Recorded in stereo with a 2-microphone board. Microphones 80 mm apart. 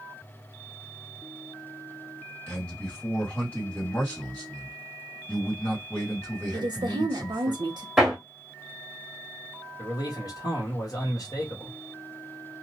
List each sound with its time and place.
2.5 s a man speaking: 25° left (ahead or behind), 1.9 m
6.5 s a woman speaking: 60° right (ahead or behind), 0.7 m
8.0 s hammering: centre (ahead or behind), 1.4 m
9.8 s a man speaking: 50° left (ahead or behind), 1.3 m